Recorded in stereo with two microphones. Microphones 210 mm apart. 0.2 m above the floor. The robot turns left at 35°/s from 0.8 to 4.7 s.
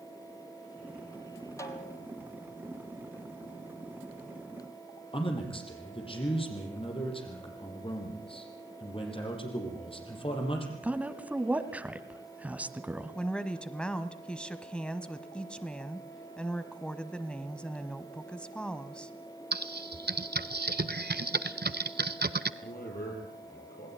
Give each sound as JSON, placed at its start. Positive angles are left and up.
{"t": 1.6, "sound": "a snare drum", "side_deg": 15, "distance_m": 2.5}
{"t": 5.1, "sound": "a man speaking", "side_deg": 25, "distance_m": 6.0}
{"t": 10.8, "sound": "a woman speaking", "side_deg": -5, "distance_m": 1.4}
{"t": 13.2, "sound": "a woman speaking", "side_deg": 5, "distance_m": 1.1}
{"t": 19.5, "sound": "typing on a keyboard", "side_deg": -50, "distance_m": 0.9}
{"t": 22.6, "sound": "a man speaking", "side_deg": 45, "distance_m": 6.5}